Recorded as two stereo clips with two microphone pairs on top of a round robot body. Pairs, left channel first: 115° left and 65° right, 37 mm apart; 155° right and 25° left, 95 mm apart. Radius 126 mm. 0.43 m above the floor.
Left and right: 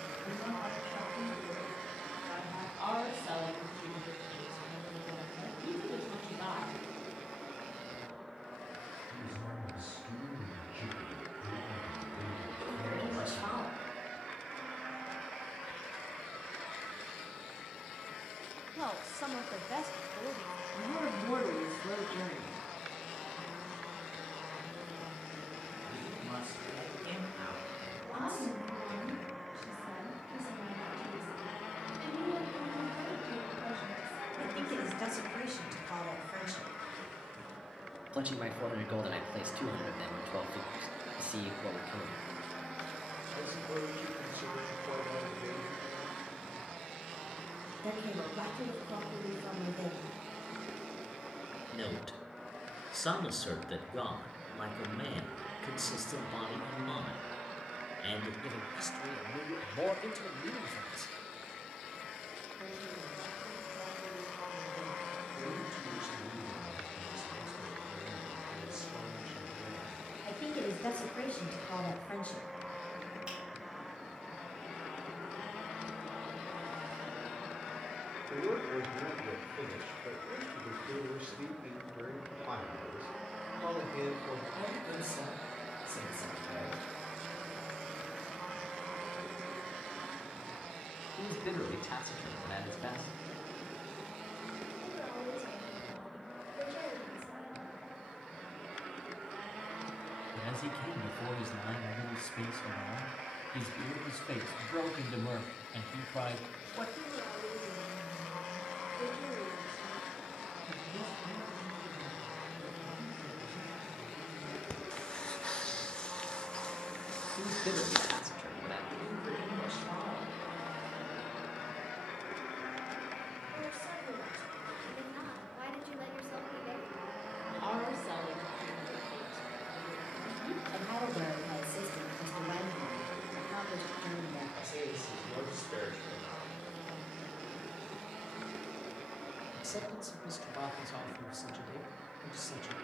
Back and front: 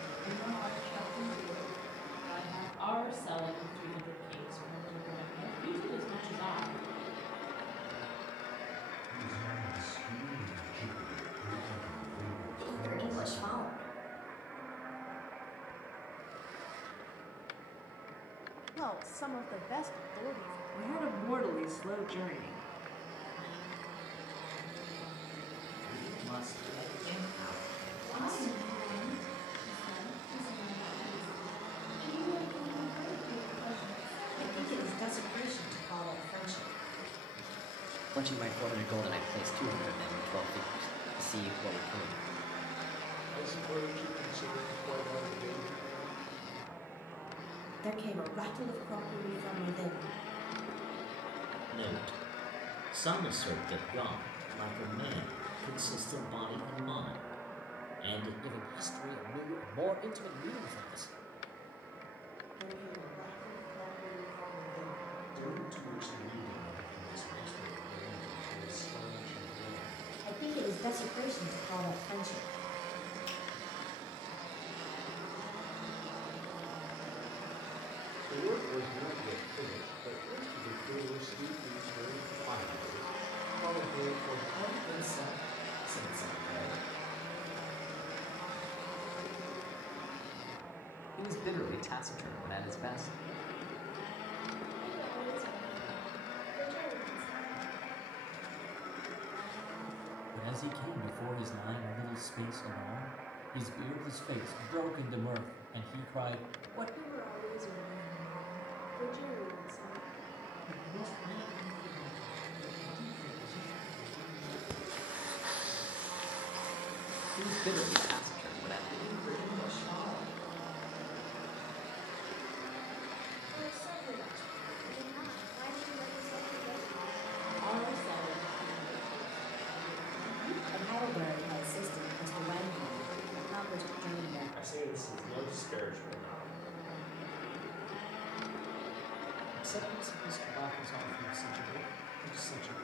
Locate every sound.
0.1 s a woman speaking: 75° right, 4 m
2.8 s a woman speaking: 125° right, 3.5 m
9.1 s a man speaking: 40° right, 2.5 m
12.6 s a woman speaking: 125° right, 4.5 m
18.8 s a woman speaking: 145° right, 0.8 m
20.7 s a woman speaking: 120° left, 1.3 m
25.8 s a man speaking: 105° right, 3 m
28.1 s a woman speaking: 140° right, 3.5 m
34.4 s a woman speaking: 145° right, 1.9 m
38.1 s a man speaking: 45° right, 1.1 m
43.3 s a man speaking: 80° right, 1.5 m
47.8 s a woman speaking: 65° right, 2.5 m
51.7 s a man speaking: 25° left, 1.7 m
58.4 s a man speaking: 40° left, 0.9 m
62.6 s a woman speaking: 125° right, 3 m
65.3 s a man speaking: 135° right, 2.5 m
70.2 s a woman speaking: 160° left, 1.2 m
73.3 s a finger snap: 130° right, 4 m
78.3 s a man speaking: 20° right, 2 m
84.5 s a man speaking: 80° right, 5 m
91.2 s a man speaking: 150° left, 1.2 m
94.8 s a woman speaking: 130° right, 2.5 m
100.3 s a man speaking: 50° left, 1.0 m
107.0 s a woman speaking: 160° left, 1.7 m
110.7 s a man speaking: 65° right, 4.5 m
114.7 s breathing: 85° left, 0.8 m
117.4 s a man speaking: 100° right, 1.2 m
118.9 s a woman speaking: 140° right, 3 m
123.5 s a woman speaking: 55° right, 3 m
124.9 s a woman speaking: 105° right, 1.4 m
127.6 s a woman speaking: 10° left, 1.3 m
130.7 s a woman speaking: 40° right, 1.7 m
134.6 s a man speaking: 130° right, 4 m
139.5 s a man speaking: 160° right, 1.4 m